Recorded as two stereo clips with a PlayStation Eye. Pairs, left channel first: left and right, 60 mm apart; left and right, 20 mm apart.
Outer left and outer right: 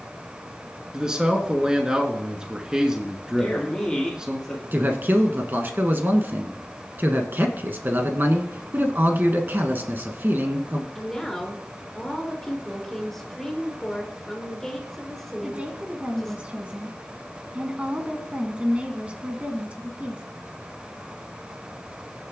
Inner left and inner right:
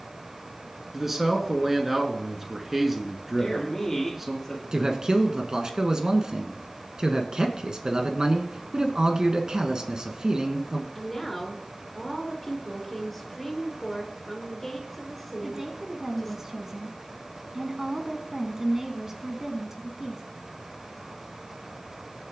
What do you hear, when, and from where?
0.9 s a man speaking: 15° right (ahead or behind), 1.9 m
3.4 s a man speaking: 10° left (ahead or behind), 3 m
4.7 s a man speaking: 40° right (ahead or behind), 1.5 m
10.9 s a woman speaking: 5° left (ahead or behind), 2.5 m
15.4 s a woman speaking: 25° right (ahead or behind), 1.3 m